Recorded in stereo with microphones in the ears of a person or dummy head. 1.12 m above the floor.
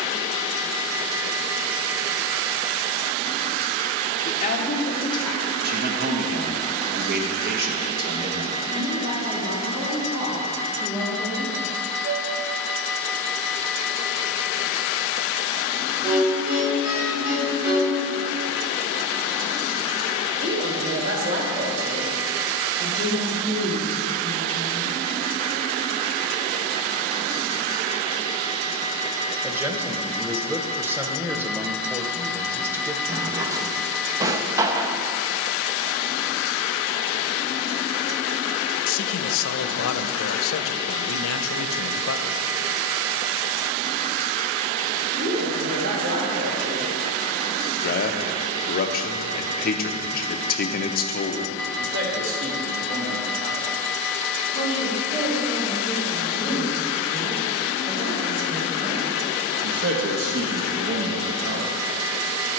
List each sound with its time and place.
4.2 s a woman speaking: 30° left (ahead or behind), 0.6 m; by 5.4 s 20° left (ahead or behind), 1.3 m
5.6 s a man speaking: 50° right (ahead or behind), 1.0 m
8.7 s a woman speaking: 25° right (ahead or behind), 1.7 m
12.0 s a flute: 40° right (ahead or behind), 3 m
16.0 s a violin: 10° right (ahead or behind), 1.5 m
20.4 s a woman speaking: 50° right (ahead or behind), 2 m
22.8 s a woman speaking: 40° right (ahead or behind), 3.5 m
29.4 s a man speaking: 10° right (ahead or behind), 0.8 m
33.1 s a drawer: 20° right (ahead or behind), 0.5 m
38.9 s a man speaking: 70° left (ahead or behind), 0.5 m
45.2 s a woman speaking: 60° right (ahead or behind), 1.6 m
47.8 s a man speaking: 40° left (ahead or behind), 0.6 m
51.8 s a man speaking: 80° right, 3 m
54.5 s a woman speaking: 40° right (ahead or behind), 3 m
59.6 s a man speaking: 70° right (ahead or behind), 1.0 m